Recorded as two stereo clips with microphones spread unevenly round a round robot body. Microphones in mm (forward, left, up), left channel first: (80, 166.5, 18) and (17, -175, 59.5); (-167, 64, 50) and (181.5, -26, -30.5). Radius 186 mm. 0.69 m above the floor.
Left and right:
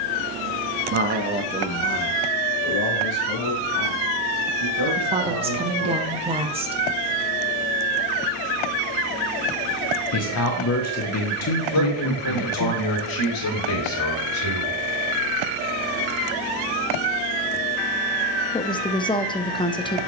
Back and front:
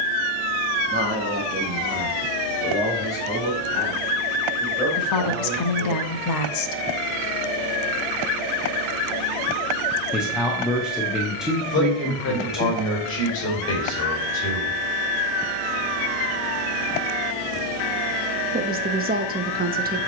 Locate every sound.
0.9 s a man speaking: 45° right, 1.2 m; by 6.0 s 90° left, 3.5 m
5.0 s a woman speaking: 175° right, 0.7 m
10.1 s a man speaking: 60° left, 0.9 m
11.7 s a man speaking: 105° left, 3 m
18.5 s a woman speaking: 15° left, 0.5 m